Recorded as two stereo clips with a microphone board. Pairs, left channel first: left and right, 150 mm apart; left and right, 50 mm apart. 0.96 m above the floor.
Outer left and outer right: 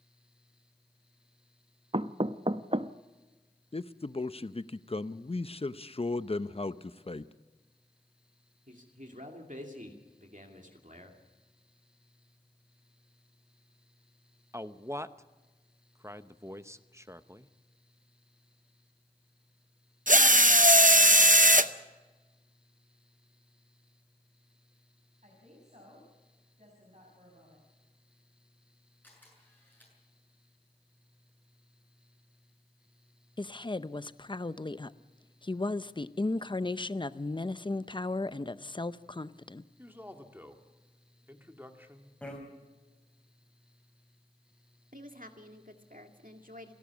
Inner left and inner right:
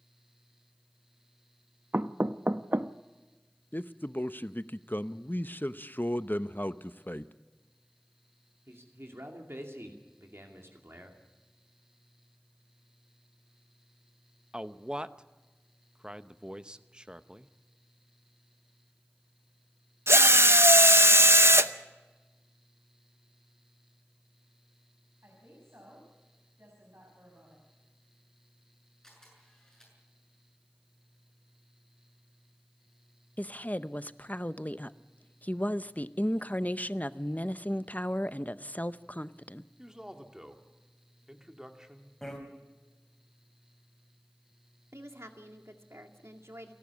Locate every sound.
1.9 s knocking: 40° right (ahead or behind), 0.5 m
3.7 s a man speaking: 40° left (ahead or behind), 0.6 m
8.7 s a man speaking: 60° right (ahead or behind), 2.5 m
14.5 s a man speaking: 20° right (ahead or behind), 0.8 m
20.1 s a drill: 60° right (ahead or behind), 0.8 m
25.2 s a woman speaking: 55° right (ahead or behind), 6 m
29.0 s a camera shutter: 10° left (ahead or behind), 7 m
33.4 s a woman speaking: 35° left (ahead or behind), 0.6 m
39.8 s a man speaking: 15° right (ahead or behind), 1.9 m
42.2 s a bicycle bell: 5° left (ahead or behind), 4 m
44.9 s a woman speaking: 65° right (ahead or behind), 2 m